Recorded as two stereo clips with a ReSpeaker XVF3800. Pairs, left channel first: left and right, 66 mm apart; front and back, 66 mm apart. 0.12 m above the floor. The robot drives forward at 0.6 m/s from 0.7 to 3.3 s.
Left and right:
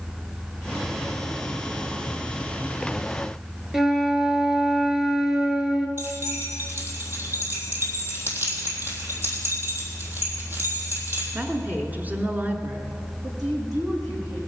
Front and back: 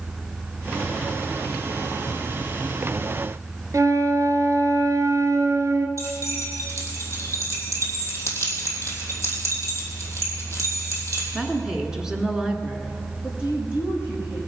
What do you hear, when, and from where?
3.7 s a flute: 170° right, 1.1 m
6.0 s keys jangling: 140° right, 3.5 m
11.3 s a woman speaking: 105° right, 1.2 m
13.2 s a woman speaking: 110° right, 5.5 m